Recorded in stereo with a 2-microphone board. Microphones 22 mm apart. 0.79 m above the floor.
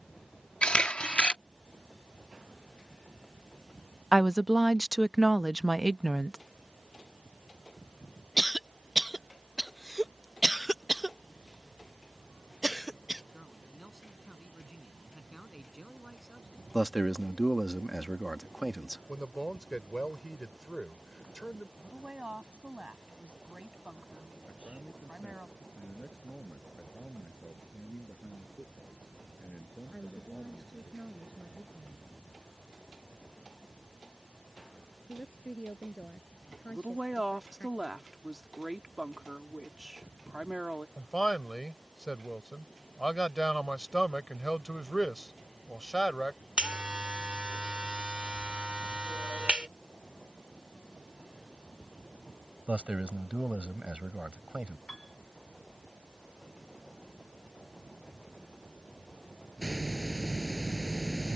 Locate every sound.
0.6 s a camera shutter: 70° left (ahead or behind)
4.1 s a woman speaking: 20° right (ahead or behind)
8.4 s a cough: 25° right (ahead or behind)
13.3 s a man speaking: 15° right (ahead or behind)
16.7 s a man speaking: 20° left (ahead or behind)
19.1 s a man speaking: 45° left (ahead or behind)
21.8 s a woman speaking: 70° right (ahead or behind)
24.5 s a man speaking: 40° left (ahead or behind)
29.9 s a woman speaking: 10° left (ahead or behind)
35.1 s a woman speaking: 85° left
36.7 s a woman speaking: 30° right (ahead or behind)
41.0 s a man speaking: 30° left (ahead or behind)
46.6 s a buzzer: 60° right (ahead or behind)
52.7 s a man speaking: 70° right (ahead or behind)
54.9 s a piano: 60° left (ahead or behind)
59.6 s a hiss: centre (ahead or behind)